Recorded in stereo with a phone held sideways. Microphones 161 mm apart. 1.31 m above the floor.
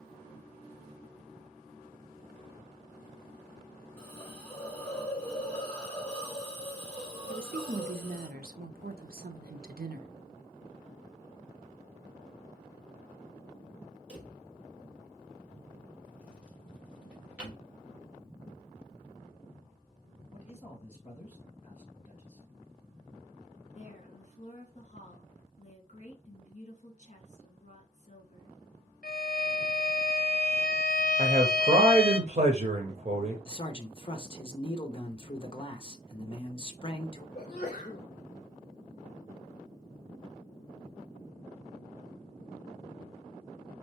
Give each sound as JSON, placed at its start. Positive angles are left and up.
{"t": 4.0, "sound": "a hiss", "side_deg": 15, "distance_m": 1.9}
{"t": 7.3, "sound": "a woman speaking", "side_deg": -70, "distance_m": 0.6}
{"t": 14.1, "sound": "a drawer", "side_deg": -10, "distance_m": 1.8}
{"t": 20.3, "sound": "a man speaking", "side_deg": 40, "distance_m": 2.0}
{"t": 23.7, "sound": "a woman speaking", "side_deg": 45, "distance_m": 1.5}
{"t": 29.0, "sound": "a violin", "side_deg": 75, "distance_m": 0.6}
{"t": 31.2, "sound": "a man speaking", "side_deg": -45, "distance_m": 0.7}
{"t": 33.5, "sound": "a man speaking", "side_deg": 35, "distance_m": 0.7}
{"t": 37.4, "sound": "a sneeze", "side_deg": 50, "distance_m": 0.6}